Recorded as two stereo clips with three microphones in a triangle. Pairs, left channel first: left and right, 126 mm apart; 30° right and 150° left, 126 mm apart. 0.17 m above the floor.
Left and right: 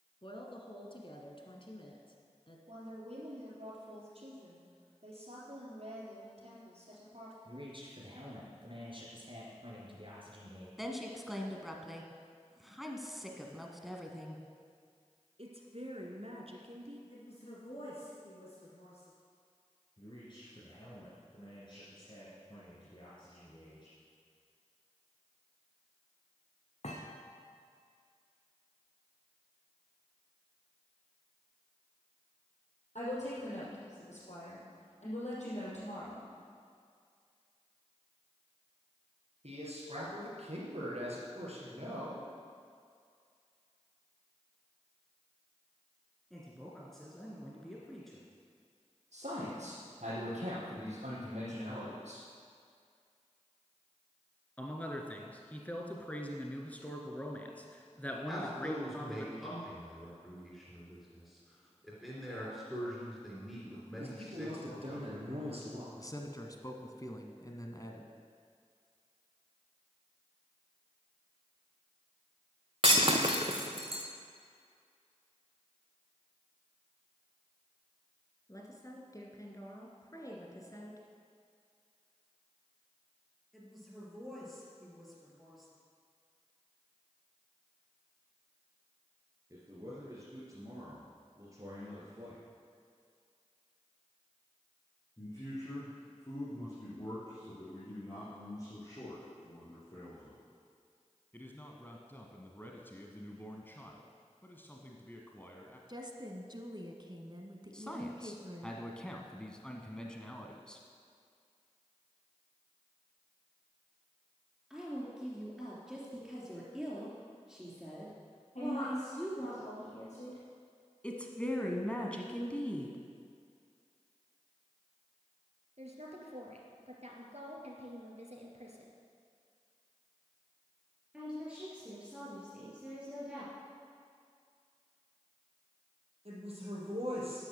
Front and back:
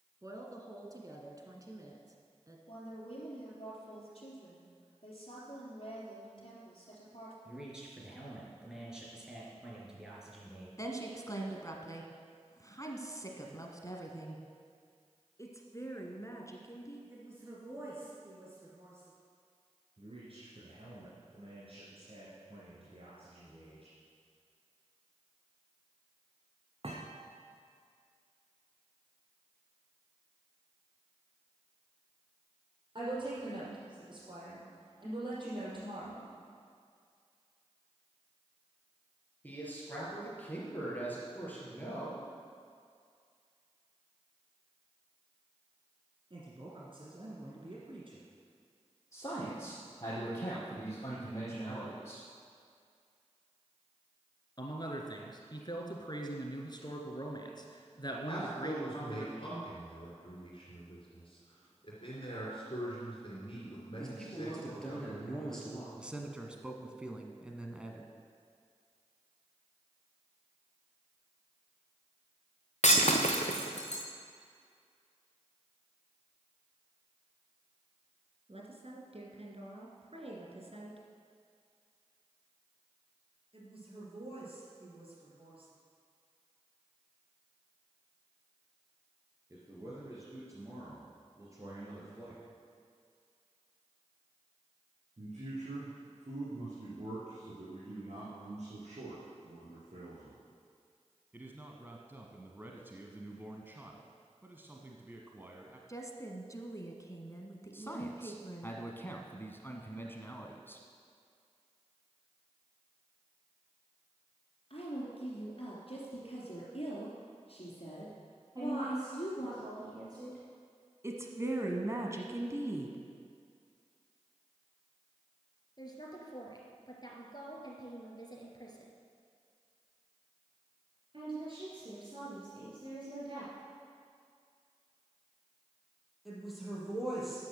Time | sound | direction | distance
0.2 | a woman speaking | 105° left | 1.8 m
2.7 | a woman speaking | 70° right | 4 m
7.5 | a man speaking | 125° right | 3.5 m
10.8 | a woman speaking | 5° right | 1.5 m
15.4 | a woman speaking | 90° right | 1.8 m
17.1 | a woman speaking | 85° left | 2.5 m
20.0 | a man speaking | 130° left | 3 m
26.8 | a thud | 115° left | 2.5 m
33.0 | a woman speaking | 105° left | 6 m
39.4 | a man speaking | 105° right | 4 m
46.3 | a man speaking | 175° left | 2.0 m
49.1 | a man speaking | 90° right | 4 m
54.6 | a man speaking | 15° left | 1.8 m
58.3 | a man speaking | straight ahead | 3 m
64.0 | a man speaking | 115° right | 4 m
66.0 | a man speaking | 75° left | 1.2 m
72.8 | breaking glass | 50° right | 1.5 m
78.5 | a woman speaking | 145° left | 2 m
83.5 | a woman speaking | straight behind | 3.5 m
89.5 | a man speaking | 150° right | 3.5 m
95.2 | a man speaking | 145° left | 4 m
101.3 | a man speaking | 120° left | 1.1 m
105.9 | a woman speaking | 75° right | 1.3 m
107.7 | a man speaking | 15° left | 1.1 m
114.7 | a woman speaking | straight ahead | 2.5 m
118.5 | a woman speaking | 95° left | 4.5 m
121.0 | a woman speaking | 155° left | 1.2 m
125.8 | a woman speaking | 80° right | 2.5 m
131.1 | a woman speaking | 170° right | 3.5 m
136.2 | a woman speaking | 120° right | 4 m